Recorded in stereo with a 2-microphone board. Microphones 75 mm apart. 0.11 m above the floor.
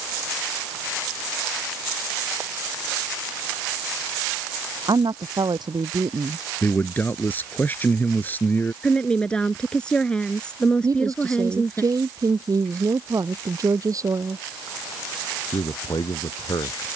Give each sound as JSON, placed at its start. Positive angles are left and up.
{"t": 4.9, "sound": "a woman speaking", "side_deg": -70}
{"t": 6.6, "sound": "a man speaking", "side_deg": 25}
{"t": 8.8, "sound": "a woman speaking", "side_deg": 10}
{"t": 10.8, "sound": "a woman speaking", "side_deg": -50}
{"t": 15.5, "sound": "a man speaking", "side_deg": 75}